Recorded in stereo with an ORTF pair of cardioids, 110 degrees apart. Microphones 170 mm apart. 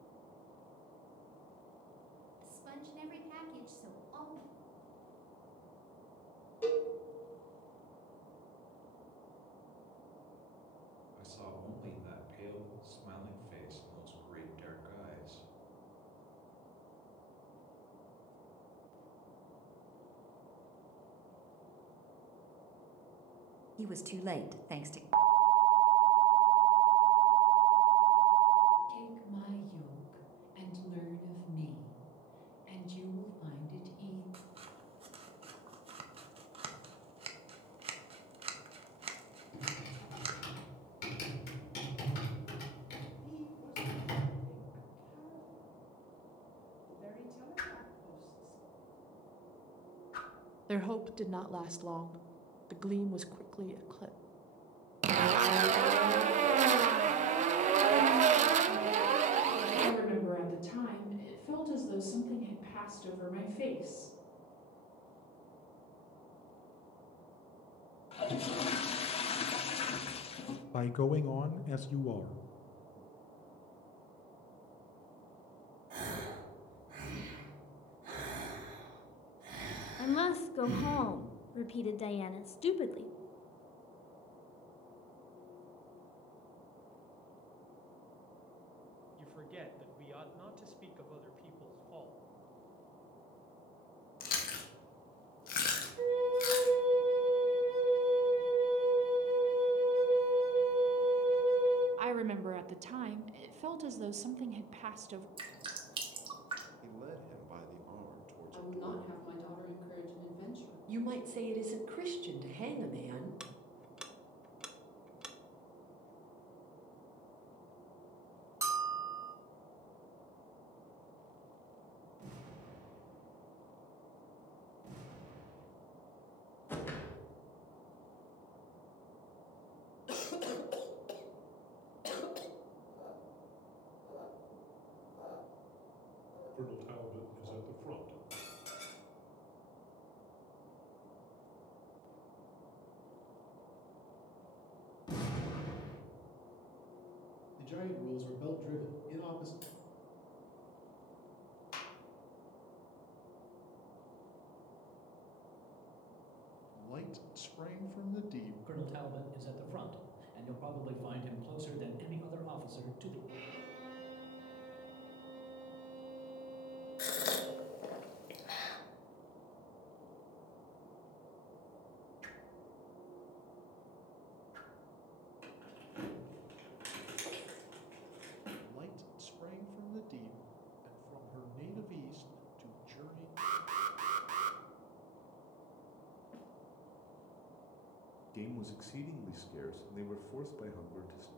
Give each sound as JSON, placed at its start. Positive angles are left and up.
{"t": 2.4, "sound": "a woman speaking", "azimuth_deg": -60, "distance_m": 1.7}
{"t": 4.4, "sound": "a snare drum", "azimuth_deg": -45, "distance_m": 2.0}
{"t": 6.6, "sound": "a cowbell", "azimuth_deg": 10, "distance_m": 3.5}
{"t": 11.2, "sound": "a man speaking", "azimuth_deg": -65, "distance_m": 2.0}
{"t": 23.8, "sound": "a woman speaking", "azimuth_deg": -15, "distance_m": 0.7}
{"t": 25.1, "sound": "an alarm", "azimuth_deg": -65, "distance_m": 0.8}
{"t": 28.9, "sound": "a woman speaking", "azimuth_deg": 50, "distance_m": 1.9}
{"t": 34.3, "sound": "scissors", "azimuth_deg": -35, "distance_m": 0.9}
{"t": 39.5, "sound": "typing on a keyboard", "azimuth_deg": 65, "distance_m": 3.0}
{"t": 43.2, "sound": "a woman speaking", "azimuth_deg": -5, "distance_m": 2.5}
{"t": 47.6, "sound": "a whoosh", "azimuth_deg": 70, "distance_m": 1.3}
{"t": 50.7, "sound": "a woman speaking", "azimuth_deg": -5, "distance_m": 0.5}
{"t": 55.0, "sound": "a zipper", "azimuth_deg": -45, "distance_m": 0.6}
{"t": 59.7, "sound": "a woman speaking", "azimuth_deg": 55, "distance_m": 3.0}
{"t": 68.1, "sound": "a toilet flushing", "azimuth_deg": 35, "distance_m": 0.6}
{"t": 70.7, "sound": "a man speaking", "azimuth_deg": 45, "distance_m": 0.5}
{"t": 75.9, "sound": "a gasp", "azimuth_deg": -50, "distance_m": 2.5}
{"t": 80.0, "sound": "a woman speaking", "azimuth_deg": 40, "distance_m": 0.5}
{"t": 89.2, "sound": "a woman speaking", "azimuth_deg": -5, "distance_m": 1.0}
{"t": 94.2, "sound": "chewing", "azimuth_deg": 60, "distance_m": 1.4}
{"t": 96.0, "sound": "a flute", "azimuth_deg": -40, "distance_m": 2.5}
{"t": 102.0, "sound": "a woman speaking", "azimuth_deg": -40, "distance_m": 0.6}
{"t": 105.4, "sound": "dripping", "azimuth_deg": -30, "distance_m": 1.5}
{"t": 106.8, "sound": "a man speaking", "azimuth_deg": -45, "distance_m": 0.9}
{"t": 108.5, "sound": "a woman speaking", "azimuth_deg": 30, "distance_m": 2.5}
{"t": 110.9, "sound": "a woman speaking", "azimuth_deg": -50, "distance_m": 1.4}
{"t": 113.4, "sound": "ticking", "azimuth_deg": -5, "distance_m": 0.7}
{"t": 118.6, "sound": "a bell", "azimuth_deg": -15, "distance_m": 0.9}
{"t": 122.2, "sound": "an explosion", "azimuth_deg": -50, "distance_m": 1.9}
{"t": 126.7, "sound": "a whoosh", "azimuth_deg": 15, "distance_m": 1.1}
{"t": 130.1, "sound": "a cough", "azimuth_deg": 50, "distance_m": 1.2}
{"t": 132.9, "sound": "a squeak", "azimuth_deg": 35, "distance_m": 2.0}
{"t": 136.5, "sound": "a man speaking", "azimuth_deg": -50, "distance_m": 2.5}
{"t": 138.3, "sound": "dishes clattering", "azimuth_deg": 40, "distance_m": 3.0}
{"t": 145.1, "sound": "an explosion", "azimuth_deg": 25, "distance_m": 1.7}
{"t": 147.6, "sound": "a man speaking", "azimuth_deg": 60, "distance_m": 1.7}
{"t": 149.6, "sound": "cutlery clinking", "azimuth_deg": 40, "distance_m": 2.5}
{"t": 151.7, "sound": "a gunshot", "azimuth_deg": 60, "distance_m": 1.3}
{"t": 156.8, "sound": "a man speaking", "azimuth_deg": 60, "distance_m": 0.9}
{"t": 158.7, "sound": "a man speaking", "azimuth_deg": -60, "distance_m": 1.7}
{"t": 163.3, "sound": "a violin", "azimuth_deg": -50, "distance_m": 1.7}
{"t": 167.0, "sound": "a gasp", "azimuth_deg": 65, "distance_m": 1.2}
{"t": 172.2, "sound": "a whoosh", "azimuth_deg": -40, "distance_m": 1.7}
{"t": 175.4, "sound": "keys jangling", "azimuth_deg": -15, "distance_m": 2.5}
{"t": 178.6, "sound": "a man speaking", "azimuth_deg": -40, "distance_m": 0.9}
{"t": 183.4, "sound": "an alarm", "azimuth_deg": -50, "distance_m": 0.7}
{"t": 186.3, "sound": "a snare drum", "azimuth_deg": 10, "distance_m": 1.2}
{"t": 188.3, "sound": "a man speaking", "azimuth_deg": 15, "distance_m": 0.7}